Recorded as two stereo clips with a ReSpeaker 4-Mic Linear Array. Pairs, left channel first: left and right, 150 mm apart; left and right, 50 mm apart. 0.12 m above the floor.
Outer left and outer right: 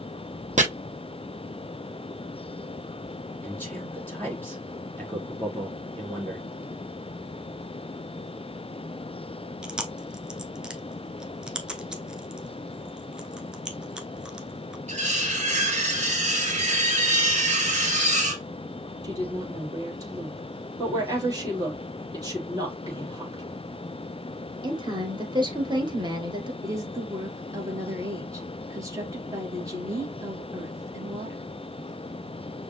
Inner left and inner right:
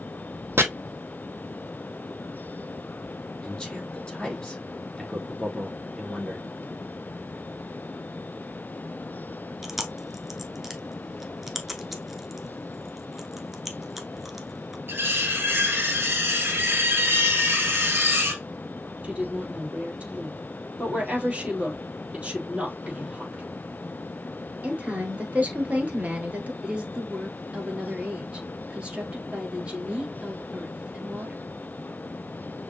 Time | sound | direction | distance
0.6 | chopping | 55° right (ahead or behind) | 0.7 m
3.4 | a man speaking | 15° left (ahead or behind) | 4 m
9.6 | chewing | 5° right (ahead or behind) | 0.9 m
14.9 | cutlery clinking | 55° right (ahead or behind) | 1.5 m
19.0 | a woman speaking | 25° right (ahead or behind) | 3 m
24.6 | a woman speaking | 30° right (ahead or behind) | 1.7 m
26.6 | a woman speaking | 20° right (ahead or behind) | 2.5 m